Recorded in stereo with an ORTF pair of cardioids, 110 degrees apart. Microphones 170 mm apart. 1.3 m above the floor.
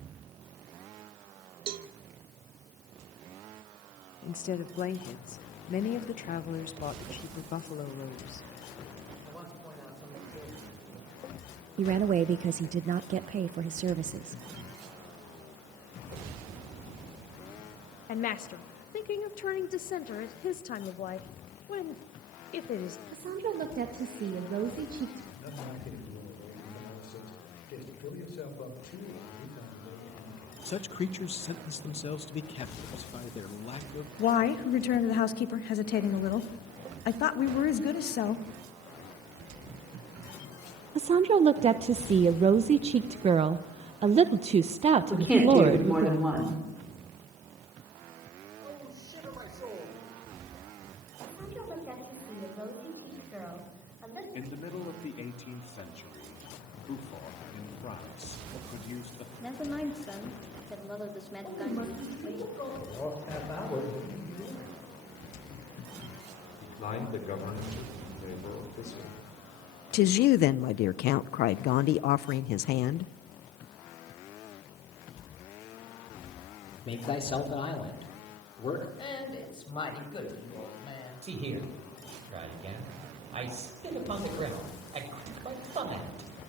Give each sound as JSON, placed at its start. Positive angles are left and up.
{"t": 1.7, "sound": "a cowbell", "azimuth_deg": -65, "distance_m": 1.1}
{"t": 4.2, "sound": "a woman speaking", "azimuth_deg": 50, "distance_m": 1.2}
{"t": 9.3, "sound": "a man speaking", "azimuth_deg": 0, "distance_m": 5.5}
{"t": 11.8, "sound": "a woman speaking", "azimuth_deg": -50, "distance_m": 0.6}
{"t": 18.1, "sound": "a woman speaking", "azimuth_deg": 55, "distance_m": 1.0}
{"t": 23.1, "sound": "a woman speaking", "azimuth_deg": -60, "distance_m": 2.0}
{"t": 25.4, "sound": "a man speaking", "azimuth_deg": 65, "distance_m": 5.0}
{"t": 30.6, "sound": "a man speaking", "azimuth_deg": 35, "distance_m": 1.5}
{"t": 34.2, "sound": "a woman speaking", "azimuth_deg": 65, "distance_m": 1.6}
{"t": 41.0, "sound": "a woman speaking", "azimuth_deg": -35, "distance_m": 0.8}
{"t": 45.1, "sound": "a woman speaking", "azimuth_deg": -5, "distance_m": 4.5}
{"t": 48.6, "sound": "a man speaking", "azimuth_deg": -25, "distance_m": 6.0}
{"t": 51.2, "sound": "a woman speaking", "azimuth_deg": -10, "distance_m": 8.0}
{"t": 54.3, "sound": "a man speaking", "azimuth_deg": 35, "distance_m": 3.0}
{"t": 59.4, "sound": "a woman speaking", "azimuth_deg": 0, "distance_m": 2.5}
{"t": 61.4, "sound": "a woman speaking", "azimuth_deg": 25, "distance_m": 7.0}
{"t": 62.8, "sound": "a man speaking", "azimuth_deg": 15, "distance_m": 5.0}
{"t": 66.6, "sound": "a man speaking", "azimuth_deg": 50, "distance_m": 4.5}
{"t": 69.9, "sound": "a woman speaking", "azimuth_deg": 70, "distance_m": 0.6}
{"t": 76.8, "sound": "a man speaking", "azimuth_deg": 35, "distance_m": 4.5}
{"t": 79.0, "sound": "a woman speaking", "azimuth_deg": 30, "distance_m": 6.5}
{"t": 81.2, "sound": "a man speaking", "azimuth_deg": -40, "distance_m": 6.5}